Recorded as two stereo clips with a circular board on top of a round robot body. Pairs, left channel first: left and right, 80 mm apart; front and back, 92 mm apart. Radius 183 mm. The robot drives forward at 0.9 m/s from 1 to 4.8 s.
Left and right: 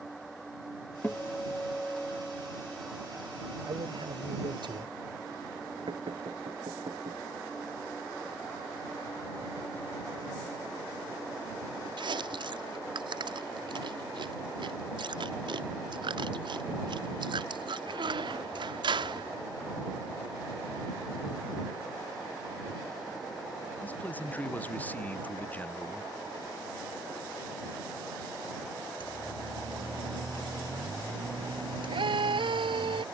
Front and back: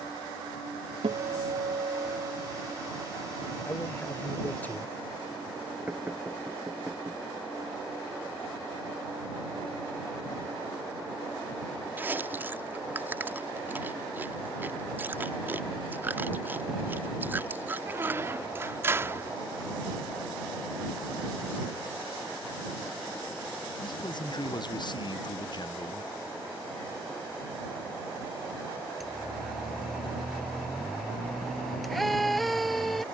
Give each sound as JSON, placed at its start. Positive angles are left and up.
{"t": 1.0, "sound": "a guitar", "azimuth_deg": 160}
{"t": 3.7, "sound": "a man speaking", "azimuth_deg": -65}
{"t": 5.9, "sound": "knocking", "azimuth_deg": -105}
{"t": 12.0, "sound": "chewing", "azimuth_deg": -110}
{"t": 17.9, "sound": "a squeak", "azimuth_deg": -115}
{"t": 23.8, "sound": "a man speaking", "azimuth_deg": 25}
{"t": 29.0, "sound": "a siren", "azimuth_deg": -90}